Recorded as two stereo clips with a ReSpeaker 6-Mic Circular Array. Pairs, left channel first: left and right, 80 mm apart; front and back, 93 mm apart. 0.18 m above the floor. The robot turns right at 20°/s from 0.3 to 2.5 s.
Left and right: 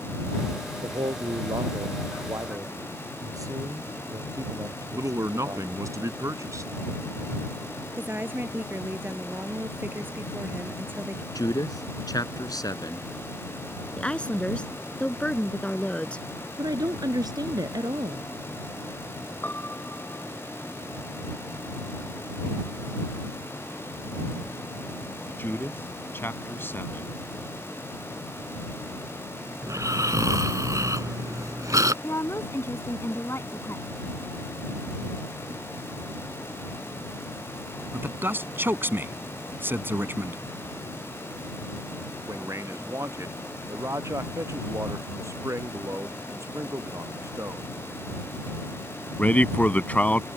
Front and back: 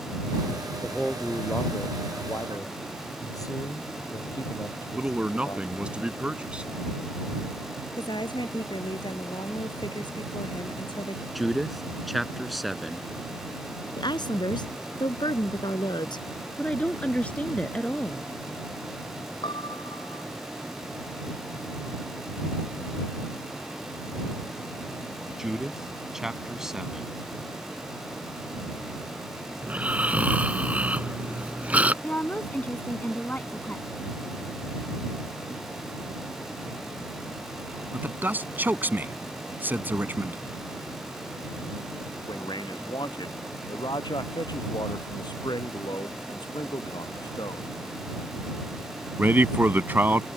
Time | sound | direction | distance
0.8 | a man speaking | 85° right | ?
5.0 | a man speaking | 105° right | ?
8.0 | a woman speaking | 30° right | ?
11.3 | a man speaking | 90° left | ?
14.0 | a woman speaking | 15° left | ?
16.6 | a woman speaking | 75° right | ?
19.4 | a piano | 25° left | ?
25.4 | a man speaking | 100° left | ?
29.6 | snoring | 110° right | ?
32.0 | a woman speaking | 60° left | ?
37.9 | a man speaking | 125° right | ?
42.3 | a man speaking | 40° right | ?
49.2 | a man speaking | 135° left | ?